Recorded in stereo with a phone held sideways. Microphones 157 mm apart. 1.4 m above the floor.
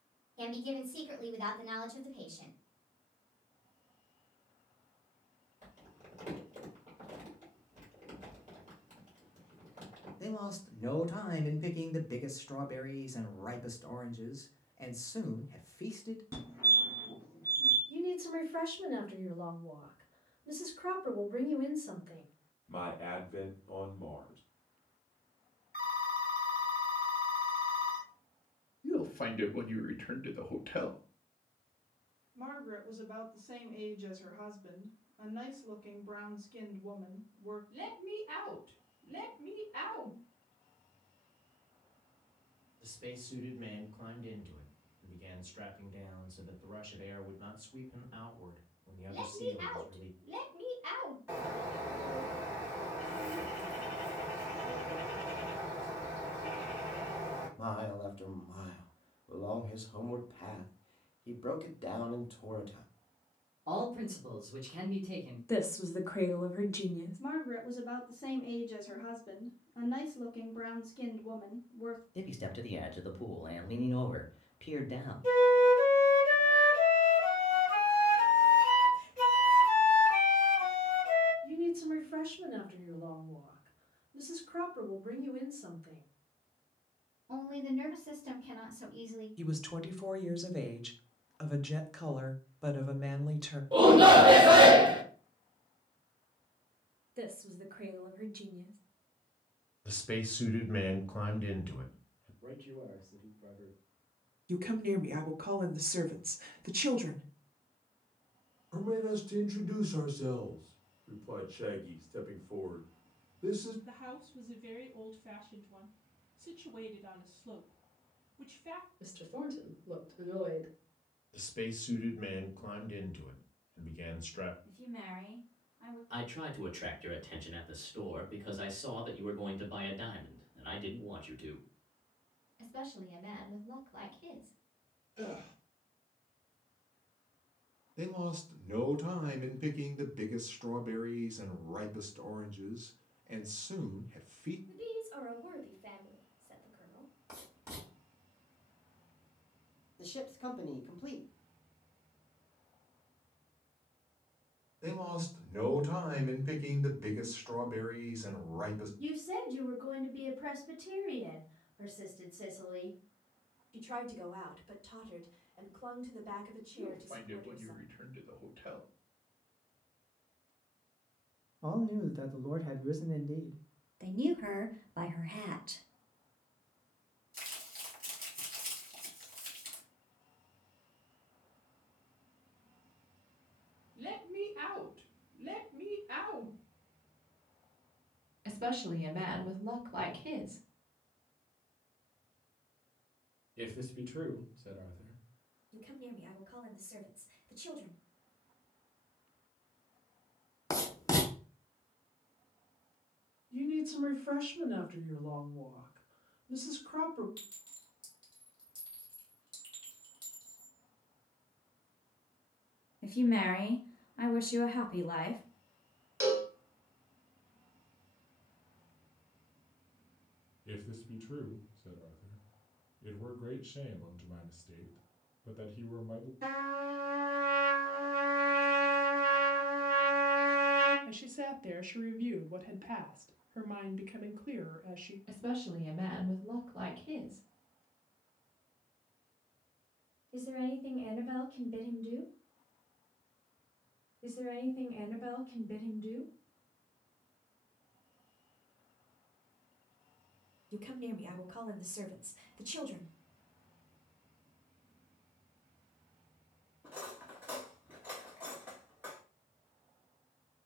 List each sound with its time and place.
0.4 s a woman speaking: 60° right (ahead or behind), 2 m
5.6 s crumpling: 50° right (ahead or behind), 1.5 m
10.2 s a man speaking: 20° left (ahead or behind), 0.5 m
16.3 s a fire alarm: 20° right (ahead or behind), 1.5 m
17.9 s a woman speaking: 85° right, 1.3 m
22.7 s a man speaking: 45° left (ahead or behind), 0.6 m
25.7 s a phone ringing: 60° right (ahead or behind), 2 m
28.8 s a man speaking: 65° left (ahead or behind), 0.5 m
32.4 s a woman speaking: 75° right (ahead or behind), 0.9 m
37.7 s a woman speaking: 75° right (ahead or behind), 1.7 m
42.8 s a man speaking: 65° right (ahead or behind), 1.7 m
49.1 s a woman speaking: 50° right (ahead or behind), 1.3 m
51.3 s a bird: 15° right (ahead or behind), 1.2 m
57.6 s a man speaking: 35° left (ahead or behind), 0.5 m
63.7 s a man speaking: 75° right (ahead or behind), 0.9 m
65.5 s a woman speaking: 20° left (ahead or behind), 0.6 m
67.2 s a woman speaking: 30° left (ahead or behind), 0.6 m
72.2 s a man speaking: 45° left (ahead or behind), 0.5 m
75.2 s a flute: 65° right (ahead or behind), 1.9 m
81.4 s a woman speaking: 75° right (ahead or behind), 1.1 m
87.3 s a woman speaking: 80° right, 0.8 m
89.4 s a woman speaking: centre (ahead or behind), 0.6 m
93.7 s a shout: 30° right (ahead or behind), 0.6 m
97.2 s a woman speaking: 70° right (ahead or behind), 0.6 m
99.8 s a man speaking: 10° left (ahead or behind), 0.7 m
102.4 s a man speaking: 75° right (ahead or behind), 1.7 m
104.5 s a woman speaking: 75° right (ahead or behind), 0.6 m
108.7 s a man speaking: 25° right (ahead or behind), 1.0 m
113.8 s a woman speaking: 80° right, 1.7 m
119.0 s a woman speaking: 65° right (ahead or behind), 2 m
121.3 s a man speaking: 55° left (ahead or behind), 0.6 m
124.6 s a woman speaking: 50° right (ahead or behind), 1.6 m
126.1 s a man speaking: 50° right (ahead or behind), 1.6 m
132.6 s a woman speaking: 80° right, 1.4 m
135.2 s a gasp: 50° right (ahead or behind), 1.9 m
138.0 s a man speaking: 55° right (ahead or behind), 0.5 m
144.7 s a woman speaking: 75° right (ahead or behind), 1.3 m
147.3 s writing: 20° right (ahead or behind), 1.4 m
150.0 s a man speaking: 40° left (ahead or behind), 0.6 m
154.8 s a man speaking: 15° right (ahead or behind), 1.1 m
159.0 s a woman speaking: 40° right (ahead or behind), 1.2 m
163.7 s a woman speaking: 65° right (ahead or behind), 2 m
166.7 s a man speaking: 75° right (ahead or behind), 1.9 m
171.6 s a man speaking: 25° right (ahead or behind), 0.5 m
174.0 s a woman speaking: 65° right (ahead or behind), 0.6 m
177.3 s crumpling: 75° right (ahead or behind), 1.2 m
184.0 s a woman speaking: 80° right, 0.8 m
188.4 s a woman speaking: 80° right, 1.0 m
193.6 s a man speaking: 80° right, 1.3 m
195.7 s a woman speaking: 80° right, 1.4 m
200.7 s writing: 20° left (ahead or behind), 0.6 m
203.5 s a woman speaking: 65° right (ahead or behind), 1.4 m
207.4 s a clink: 30° right (ahead or behind), 1.3 m
213.0 s a woman speaking: 70° left (ahead or behind), 0.6 m
216.2 s a cowbell: 15° right (ahead or behind), 0.6 m
220.7 s a man speaking: 25° left (ahead or behind), 0.7 m
226.4 s a trumpet: 75° right (ahead or behind), 1.7 m
231.1 s a woman speaking: 60° right (ahead or behind), 0.5 m
235.3 s a woman speaking: 40° right (ahead or behind), 0.7 m
240.3 s a woman speaking: 55° right (ahead or behind), 1.7 m
244.2 s a woman speaking: 15° left (ahead or behind), 0.9 m
250.7 s a woman speaking: 60° right (ahead or behind), 0.9 m
256.8 s cutlery clinking: 10° right (ahead or behind), 0.9 m